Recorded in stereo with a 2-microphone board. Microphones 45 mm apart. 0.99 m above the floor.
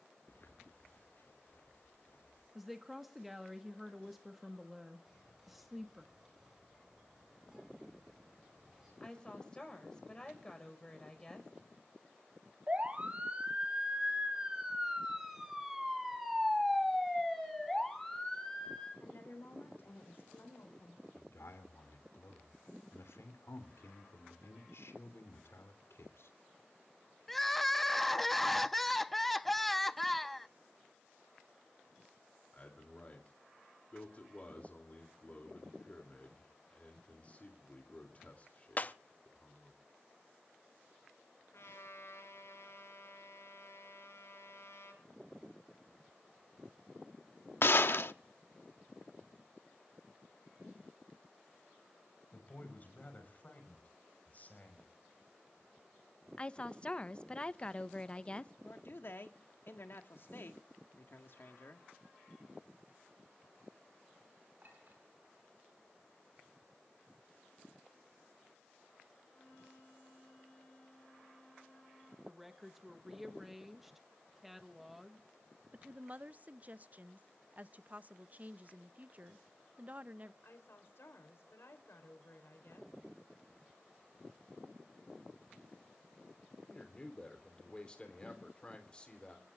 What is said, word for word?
As they crossed the gallery, he heard a whisper from below. The sleeper. I saw stars, but I've got over it, I guess. Another moment, and it was unopened. Diabolic glow, and a faint hum came from within its shielding metallic case. I'd been right. Built it was, only a globe and pyramid, an inconceivably grotesque shape that hung over. The boy was rather frightened and sang. I saw stars, but I've got over it, I guess. Nor do they, in their natural state, returned the stranger. The records were rearranged, cataloged. But to the mother's suggestion as to possible changes in the future, the daughter never... I saw stars, but I've got over it, I guess. Peter knew better than to waste any effort trying to see that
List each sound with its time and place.
0.3 s footsteps: 50° left (ahead or behind), 4.5 m
2.5 s a woman speaking: 5° right (ahead or behind), 1.4 m
5.0 s whispering: 10° right (ahead or behind), 10 m
9.0 s a woman speaking: 15° left (ahead or behind), 5 m
12.7 s a siren: 35° right (ahead or behind), 3 m; by 18.9 s 10° left (ahead or behind), 5 m
19.0 s a woman speaking: 60° left (ahead or behind), 4.5 m
21.1 s a man speaking: 80° left, 3 m
27.3 s crying: 5° left (ahead or behind), 0.6 m
32.5 s a man speaking: 35° left (ahead or behind), 2.5 m
38.8 s breaking glass: 40° left (ahead or behind), 0.7 m
41.5 s a trumpet: 75° left (ahead or behind), 7.5 m
47.6 s a gunshot: 60° left (ahead or behind), 0.7 m
52.3 s a man speaking: 40° left (ahead or behind), 5 m
56.4 s a woman speaking: 25° left (ahead or behind), 0.8 m
58.6 s a man speaking: 55° left (ahead or behind), 1.8 m
64.6 s a clink: 45° right (ahead or behind), 6.5 m
69.3 s a violin: 35° left (ahead or behind), 8 m
72.2 s a woman speaking: 5° right (ahead or behind), 1.1 m
75.7 s a woman speaking: 35° right (ahead or behind), 0.6 m
80.4 s a woman speaking: 65° left (ahead or behind), 3.5 m
86.7 s a man speaking: 25° left (ahead or behind), 3.5 m